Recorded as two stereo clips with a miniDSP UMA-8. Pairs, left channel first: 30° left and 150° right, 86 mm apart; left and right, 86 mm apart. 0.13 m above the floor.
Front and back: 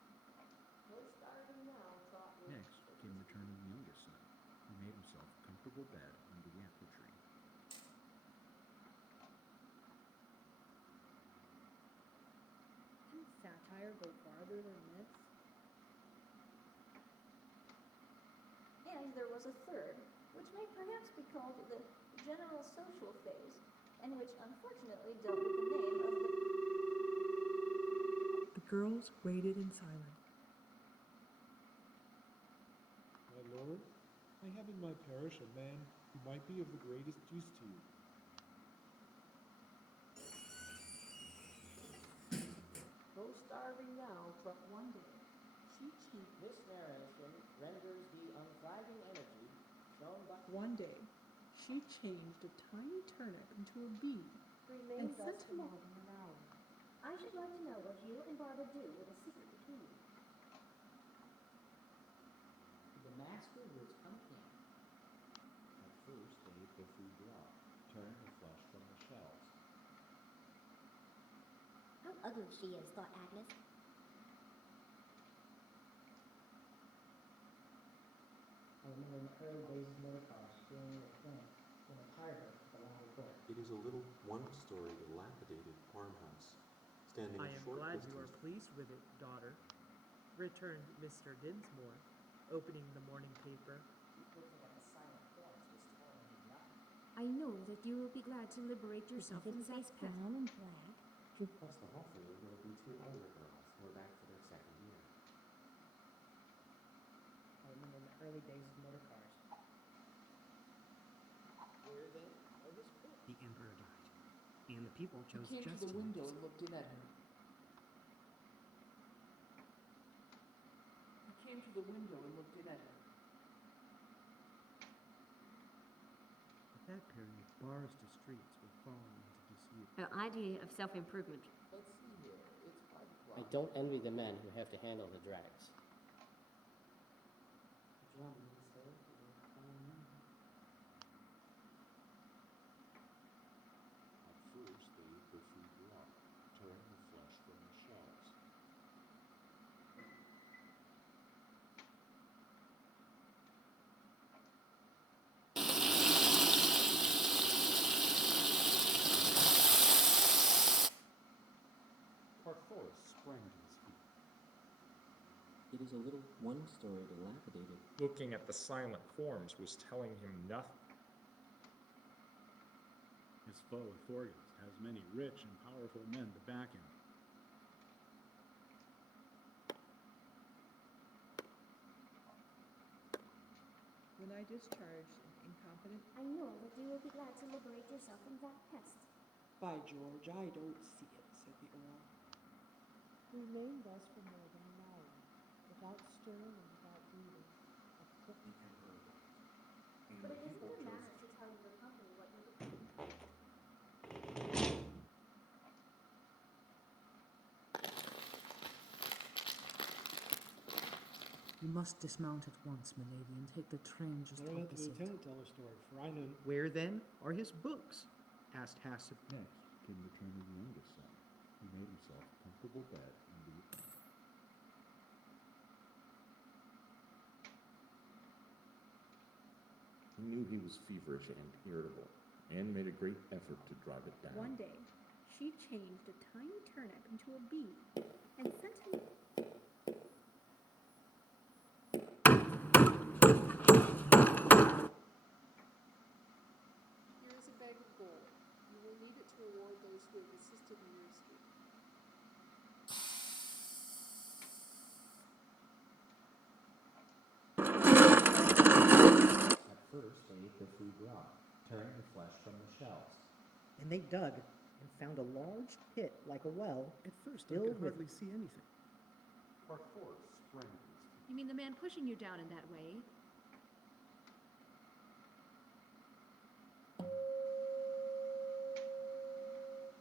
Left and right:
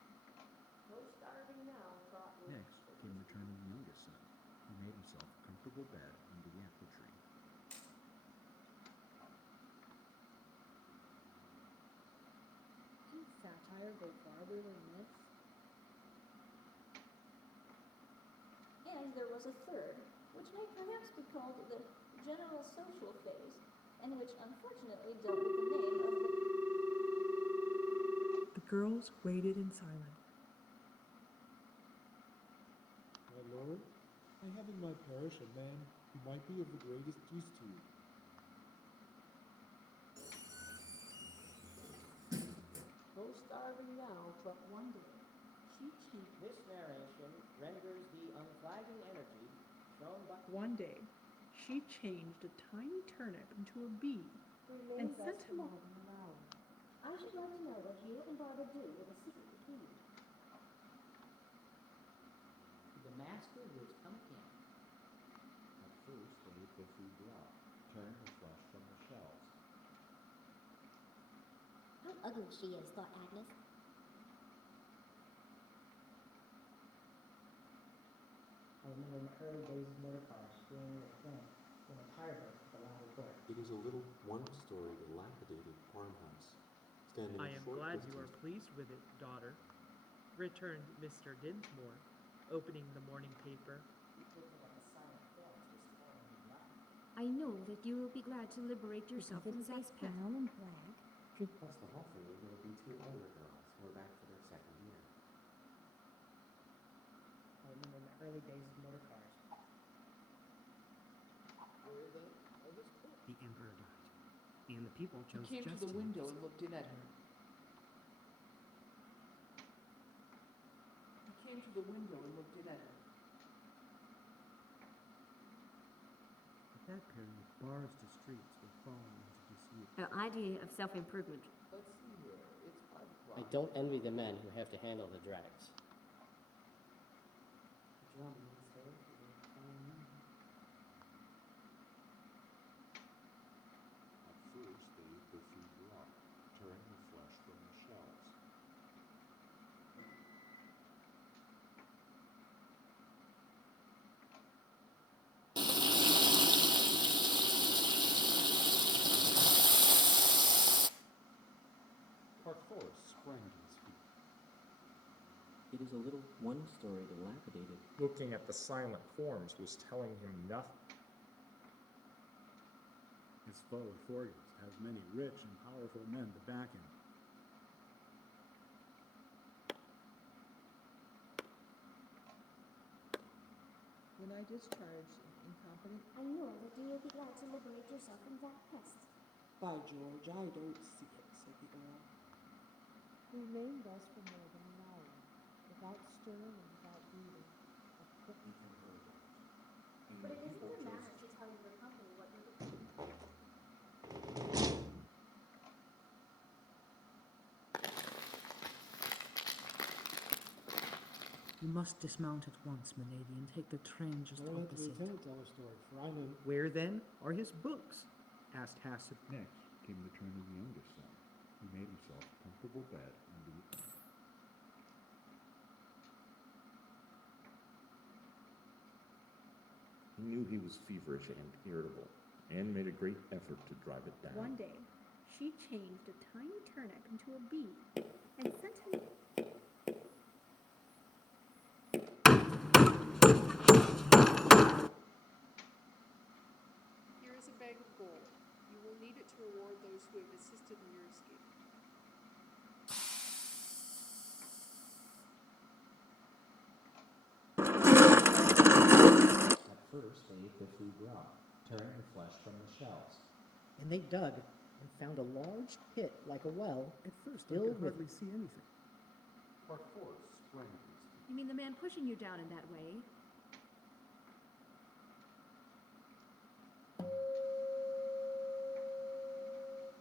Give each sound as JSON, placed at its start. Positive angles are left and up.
{"t": 0.9, "sound": "a woman speaking", "azimuth_deg": -15, "distance_m": 9.0}
{"t": 2.5, "sound": "a man speaking", "azimuth_deg": 80, "distance_m": 1.7}
{"t": 7.7, "sound": "hammering", "azimuth_deg": 15, "distance_m": 8.0}
{"t": 13.1, "sound": "a woman speaking", "azimuth_deg": -85, "distance_m": 2.5}
{"t": 18.9, "sound": "a woman speaking", "azimuth_deg": 85, "distance_m": 6.5}
{"t": 25.3, "sound": "a ringtone", "azimuth_deg": -45, "distance_m": 0.9}
{"t": 28.6, "sound": "a woman speaking", "azimuth_deg": 60, "distance_m": 1.1}
{"t": 33.3, "sound": "a man speaking", "azimuth_deg": 105, "distance_m": 3.5}
{"t": 40.2, "sound": "a squeak", "azimuth_deg": -50, "distance_m": 0.9}
{"t": 43.1, "sound": "a woman speaking", "azimuth_deg": 95, "distance_m": 5.5}
{"t": 44.6, "sound": "a woman speaking", "azimuth_deg": -110, "distance_m": 6.0}
{"t": 46.4, "sound": "a man speaking", "azimuth_deg": -25, "distance_m": 4.0}
{"t": 50.5, "sound": "a woman speaking", "azimuth_deg": 20, "distance_m": 2.0}
{"t": 54.7, "sound": "a woman speaking", "azimuth_deg": -80, "distance_m": 7.0}
{"t": 57.0, "sound": "a woman speaking", "azimuth_deg": 100, "distance_m": 7.0}
{"t": 63.0, "sound": "a man speaking", "azimuth_deg": -5, "distance_m": 6.0}
{"t": 65.8, "sound": "a man speaking", "azimuth_deg": -40, "distance_m": 4.0}
{"t": 72.0, "sound": "a woman speaking", "azimuth_deg": 100, "distance_m": 5.0}
{"t": 78.8, "sound": "a man speaking", "azimuth_deg": 10, "distance_m": 6.5}
{"t": 83.5, "sound": "a man speaking", "azimuth_deg": 110, "distance_m": 6.0}
{"t": 87.4, "sound": "a woman speaking", "azimuth_deg": -160, "distance_m": 1.6}
{"t": 94.3, "sound": "a man speaking", "azimuth_deg": -60, "distance_m": 9.0}
{"t": 97.2, "sound": "a woman speaking", "azimuth_deg": 30, "distance_m": 1.8}
{"t": 99.2, "sound": "a woman speaking", "azimuth_deg": -135, "distance_m": 2.5}
{"t": 101.6, "sound": "a man speaking", "azimuth_deg": -30, "distance_m": 7.5}
{"t": 107.6, "sound": "a man speaking", "azimuth_deg": -35, "distance_m": 3.0}
{"t": 109.5, "sound": "a whoosh", "azimuth_deg": -95, "distance_m": 4.5}
{"t": 111.8, "sound": "a man speaking", "azimuth_deg": 110, "distance_m": 5.5}
{"t": 113.3, "sound": "a man speaking", "azimuth_deg": -105, "distance_m": 1.3}
{"t": 115.3, "sound": "a woman speaking", "azimuth_deg": -5, "distance_m": 5.5}
{"t": 121.3, "sound": "a woman speaking", "azimuth_deg": 60, "distance_m": 9.0}
{"t": 126.7, "sound": "a man speaking", "azimuth_deg": -55, "distance_m": 1.2}
{"t": 130.0, "sound": "a woman speaking", "azimuth_deg": 95, "distance_m": 1.5}
{"t": 131.7, "sound": "a woman speaking", "azimuth_deg": 45, "distance_m": 5.5}
{"t": 133.4, "sound": "a man speaking", "azimuth_deg": 60, "distance_m": 2.5}
{"t": 138.0, "sound": "a man speaking", "azimuth_deg": -25, "distance_m": 8.5}
{"t": 144.2, "sound": "a man speaking", "azimuth_deg": -135, "distance_m": 3.0}
{"t": 150.0, "sound": "a microwave", "azimuth_deg": 100, "distance_m": 6.5}
{"t": 155.6, "sound": "frying", "azimuth_deg": -65, "distance_m": 0.8}
{"t": 162.4, "sound": "a man speaking", "azimuth_deg": 70, "distance_m": 3.5}
{"t": 165.7, "sound": "a man speaking", "azimuth_deg": -150, "distance_m": 2.5}
{"t": 168.0, "sound": "a man speaking", "azimuth_deg": -65, "distance_m": 1.9}
{"t": 173.5, "sound": "a man speaking", "azimuth_deg": -80, "distance_m": 1.3}
{"t": 179.7, "sound": "chopping", "azimuth_deg": 5, "distance_m": 0.6}
{"t": 184.2, "sound": "a woman speaking", "azimuth_deg": 105, "distance_m": 2.5}
{"t": 186.2, "sound": "a woman speaking", "azimuth_deg": 100, "distance_m": 7.0}
{"t": 189.6, "sound": "a woman speaking", "azimuth_deg": -70, "distance_m": 3.0}
{"t": 193.3, "sound": "a woman speaking", "azimuth_deg": -125, "distance_m": 3.0}
{"t": 198.4, "sound": "a man speaking", "azimuth_deg": -85, "distance_m": 10.0}
{"t": 200.2, "sound": "a woman speaking", "azimuth_deg": -35, "distance_m": 7.5}
{"t": 202.6, "sound": "a rattle", "azimuth_deg": -50, "distance_m": 0.6}
{"t": 207.7, "sound": "crumpling", "azimuth_deg": 45, "distance_m": 3.5}
{"t": 211.6, "sound": "a woman speaking", "azimuth_deg": -145, "distance_m": 1.3}
{"t": 214.4, "sound": "a man speaking", "azimuth_deg": -70, "distance_m": 2.5}
{"t": 216.4, "sound": "a man speaking", "azimuth_deg": -80, "distance_m": 1.1}
{"t": 219.3, "sound": "a man speaking", "azimuth_deg": 25, "distance_m": 1.9}
{"t": 223.7, "sound": "a dropped coin", "azimuth_deg": -95, "distance_m": 7.0}
{"t": 230.2, "sound": "a man speaking", "azimuth_deg": -125, "distance_m": 2.5}
{"t": 234.3, "sound": "a woman speaking", "azimuth_deg": -30, "distance_m": 1.9}
{"t": 238.0, "sound": "tapping", "azimuth_deg": 0, "distance_m": 3.0}
{"t": 242.2, "sound": "hammering", "azimuth_deg": 10, "distance_m": 0.7}
{"t": 247.2, "sound": "a woman speaking", "azimuth_deg": 180, "distance_m": 2.5}
{"t": 252.9, "sound": "a hiss", "azimuth_deg": 10, "distance_m": 5.0}
{"t": 257.6, "sound": "crushing", "azimuth_deg": -110, "distance_m": 0.5}
{"t": 259.7, "sound": "a man speaking", "azimuth_deg": -85, "distance_m": 4.5}
{"t": 263.8, "sound": "a man speaking", "azimuth_deg": 80, "distance_m": 1.9}
{"t": 267.0, "sound": "a man speaking", "azimuth_deg": 120, "distance_m": 1.8}
{"t": 269.6, "sound": "a man speaking", "azimuth_deg": 75, "distance_m": 8.0}
{"t": 271.3, "sound": "a woman speaking", "azimuth_deg": 130, "distance_m": 1.8}
{"t": 277.0, "sound": "a guitar", "azimuth_deg": 50, "distance_m": 1.8}